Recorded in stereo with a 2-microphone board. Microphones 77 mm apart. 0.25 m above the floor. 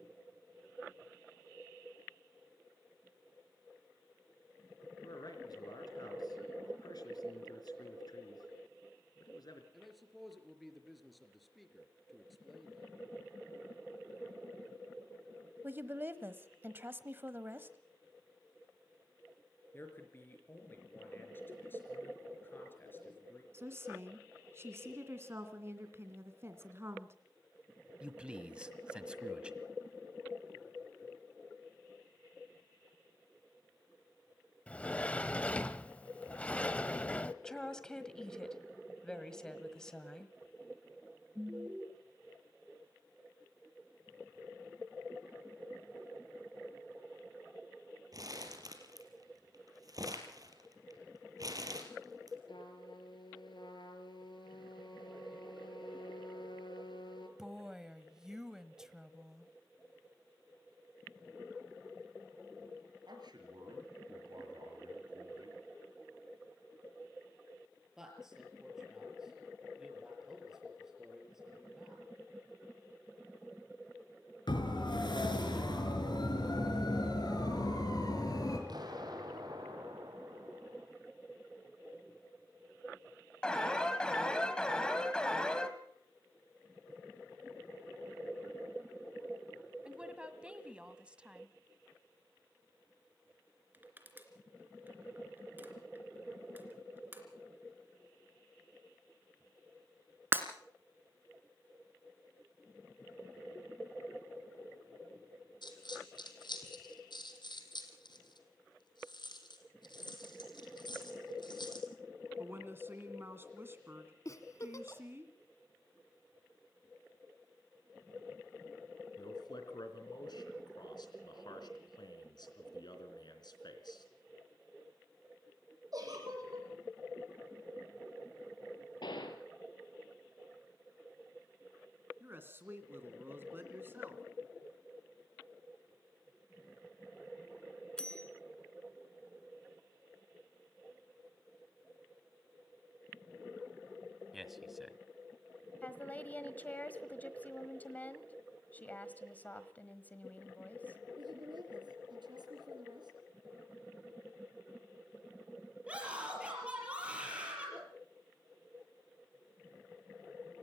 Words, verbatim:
To our right was a large house, partially seen through its screen of trees. But it was evident. And I suppose it will be the business of the speaker to explain it. Will you believe this and trust me for the rest? There could be only one end to this unequal contest of breeds. So saying, she seated herself on the underpinning of the fence and hummed. You please, said Scrooge. Charles can't eat it, Very said with a sigh. But, said poor Charles, you have not told us what the story is all about. And what about Davy all this time? When the Singing Mouse whispered, "Do you see?" No flicker of emotion crossed the harsh planes of the other man's face. You're a sweet little rosebud yourself. Yes, he said. Has the lady any chairs for the gypsy woman to mend? She asked in a soft and insinuating voice. Will you believe this and trust me for the rest?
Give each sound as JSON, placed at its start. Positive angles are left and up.
{"t": 5.0, "sound": "a man speaking", "side_deg": 55, "distance_m": 3.5}
{"t": 9.7, "sound": "a man speaking", "side_deg": 0, "distance_m": 3.5}
{"t": 15.6, "sound": "a woman speaking", "side_deg": -25, "distance_m": 1.1}
{"t": 19.7, "sound": "a man speaking", "side_deg": 25, "distance_m": 4.0}
{"t": 23.5, "sound": "a woman speaking", "side_deg": -30, "distance_m": 2.0}
{"t": 28.0, "sound": "a man speaking", "side_deg": -10, "distance_m": 1.3}
{"t": 34.7, "sound": "a sliding door", "side_deg": 20, "distance_m": 0.7}
{"t": 37.4, "sound": "a woman speaking", "side_deg": 10, "distance_m": 1.7}
{"t": 41.4, "sound": "an alarm", "side_deg": -15, "distance_m": 1.1}
{"t": 48.1, "sound": "crumpling", "side_deg": -50, "distance_m": 3.5}
{"t": 52.5, "sound": "a trumpet", "side_deg": 75, "distance_m": 2.5}
{"t": 57.4, "sound": "a woman speaking", "side_deg": -5, "distance_m": 1.2}
{"t": 63.1, "sound": "a man speaking", "side_deg": -60, "distance_m": 5.5}
{"t": 68.0, "sound": "a man speaking", "side_deg": -5, "distance_m": 7.0}
{"t": 74.5, "sound": "a siren", "side_deg": 70, "distance_m": 4.0}
{"t": 78.7, "sound": "an explosion", "side_deg": -60, "distance_m": 4.5}
{"t": 83.4, "sound": "an alarm", "side_deg": 10, "distance_m": 2.0}
{"t": 89.8, "sound": "a woman speaking", "side_deg": -15, "distance_m": 1.7}
{"t": 93.7, "sound": "crushing", "side_deg": -25, "distance_m": 3.0}
{"t": 100.3, "sound": "breaking glass", "side_deg": -25, "distance_m": 1.8}
{"t": 105.6, "sound": "a dropped coin", "side_deg": 70, "distance_m": 3.0}
{"t": 112.4, "sound": "a woman speaking", "side_deg": -30, "distance_m": 2.0}
{"t": 114.2, "sound": "a giggle", "side_deg": 45, "distance_m": 1.6}
{"t": 119.2, "sound": "a man speaking", "side_deg": 65, "distance_m": 3.5}
{"t": 125.9, "sound": "a giggle", "side_deg": -50, "distance_m": 7.0}
{"t": 129.0, "sound": "a gunshot", "side_deg": 65, "distance_m": 2.0}
{"t": 132.2, "sound": "a man speaking", "side_deg": -25, "distance_m": 2.5}
{"t": 138.0, "sound": "a bell", "side_deg": 10, "distance_m": 2.5}
{"t": 144.3, "sound": "a man speaking", "side_deg": -5, "distance_m": 1.3}
{"t": 145.8, "sound": "a woman speaking", "side_deg": 20, "distance_m": 1.2}
{"t": 151.2, "sound": "a woman speaking", "side_deg": -70, "distance_m": 4.5}
{"t": 155.9, "sound": "a scream", "side_deg": -15, "distance_m": 5.0}